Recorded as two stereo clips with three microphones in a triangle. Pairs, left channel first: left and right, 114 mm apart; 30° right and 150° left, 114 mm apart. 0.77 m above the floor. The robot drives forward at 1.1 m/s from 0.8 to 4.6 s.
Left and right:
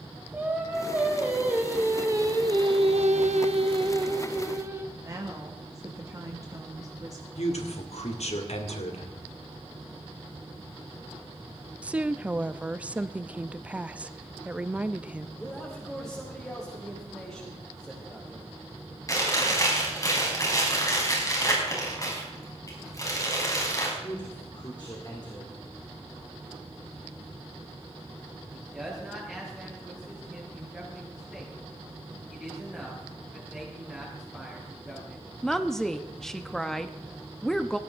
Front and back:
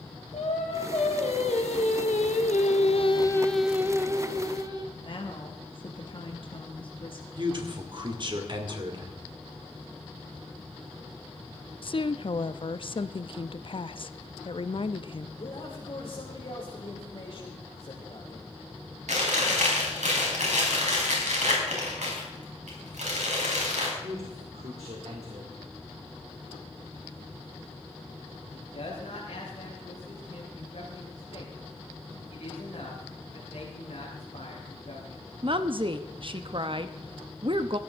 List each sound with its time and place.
0.3 s singing: 15° right, 3 m; by 4.8 s 155° right, 1.6 m
5.0 s a woman speaking: 40° right, 1.4 m
7.4 s a man speaking: 105° left, 2 m
11.8 s a woman speaking: 15° right, 0.5 m
15.4 s a man speaking: 5° left, 3 m
19.1 s chewing: 150° left, 4 m
24.0 s a man speaking: 140° left, 2.5 m
28.5 s a man speaking: 10° right, 4 m
35.4 s a woman speaking: 175° left, 0.8 m